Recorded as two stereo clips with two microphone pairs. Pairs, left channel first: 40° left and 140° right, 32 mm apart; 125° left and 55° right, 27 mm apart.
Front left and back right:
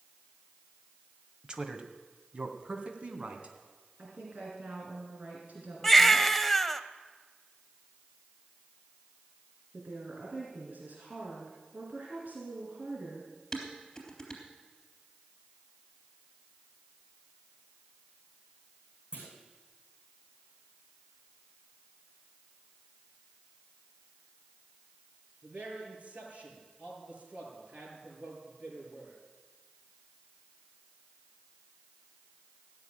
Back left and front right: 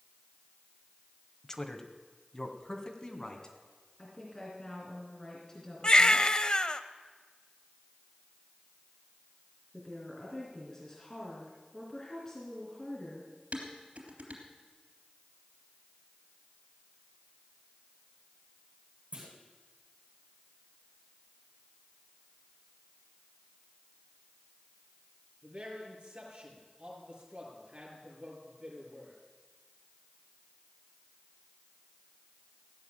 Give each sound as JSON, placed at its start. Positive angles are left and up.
{"t": 1.4, "sound": "a man speaking", "azimuth_deg": -175, "distance_m": 1.1}
{"t": 4.0, "sound": "a woman speaking", "azimuth_deg": -170, "distance_m": 3.0}
{"t": 5.8, "sound": "a baby crying", "azimuth_deg": 120, "distance_m": 0.6}
{"t": 9.7, "sound": "a woman speaking", "azimuth_deg": -165, "distance_m": 3.0}
{"t": 13.5, "sound": "dishes clattering", "azimuth_deg": -30, "distance_m": 3.5}
{"t": 19.1, "sound": "a clunk", "azimuth_deg": -85, "distance_m": 4.5}
{"t": 25.4, "sound": "a man speaking", "azimuth_deg": -100, "distance_m": 5.0}